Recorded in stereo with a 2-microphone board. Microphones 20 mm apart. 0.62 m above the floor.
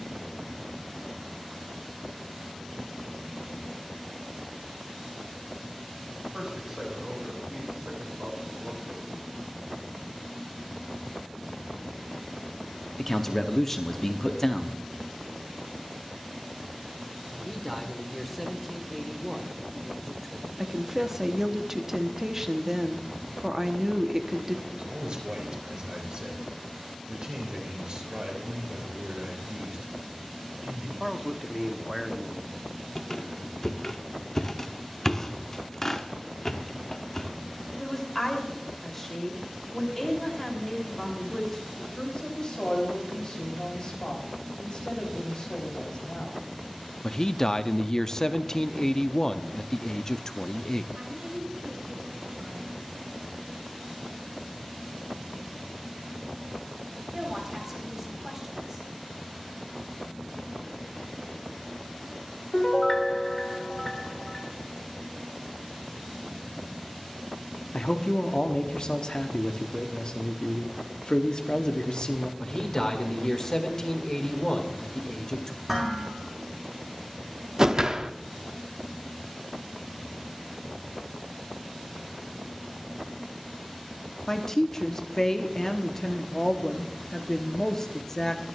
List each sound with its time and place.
6.3 s a man speaking: 30° right (ahead or behind), 5.5 m
13.0 s a man speaking: 15° left (ahead or behind), 0.8 m
17.3 s a man speaking: 5° right (ahead or behind), 1.4 m
20.6 s a woman speaking: 20° right (ahead or behind), 0.9 m
24.7 s a man speaking: 55° right (ahead or behind), 4.5 m
31.0 s a man speaking: 5° right (ahead or behind), 1.0 m
33.0 s a squeak: 20° left (ahead or behind), 0.8 m
37.8 s a woman speaking: 15° left (ahead or behind), 3 m
41.8 s a woman speaking: 45° left (ahead or behind), 3.5 m
47.0 s a man speaking: 25° left (ahead or behind), 0.6 m
50.9 s a woman speaking: 60° right (ahead or behind), 7.5 m
57.1 s a woman speaking: 15° right (ahead or behind), 4 m
62.5 s a piano: 20° left (ahead or behind), 1.1 m
67.7 s a man speaking: 45° left (ahead or behind), 0.9 m
72.4 s a man speaking: 30° left (ahead or behind), 2.0 m
75.7 s dishes clattering: 5° right (ahead or behind), 5 m
77.6 s a whoosh: 30° right (ahead or behind), 0.6 m
84.3 s a woman speaking: 25° left (ahead or behind), 0.9 m